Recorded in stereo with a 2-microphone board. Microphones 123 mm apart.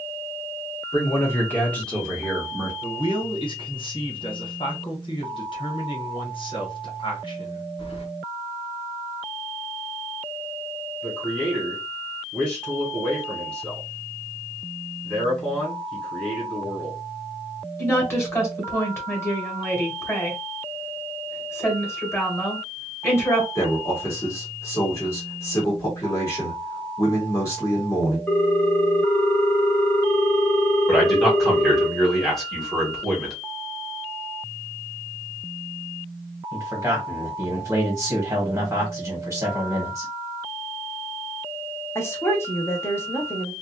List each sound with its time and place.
0.9 s a man speaking: 20° left (ahead or behind), 1.1 m; by 2.7 s centre (ahead or behind), 1.4 m
2.8 s a man speaking: 45° left (ahead or behind), 1.1 m
7.8 s keys jangling: 55° left (ahead or behind), 0.8 m
11.0 s a man speaking: 5° left (ahead or behind), 1.6 m
17.8 s a woman speaking: 20° left (ahead or behind), 1.6 m
23.6 s a man speaking: 25° left (ahead or behind), 1.6 m
28.3 s a ringtone: 10° left (ahead or behind), 0.9 m
30.9 s a man speaking: centre (ahead or behind), 1.5 m
36.5 s a man speaking: 15° right (ahead or behind), 1.3 m
42.0 s a woman speaking: 20° left (ahead or behind), 1.0 m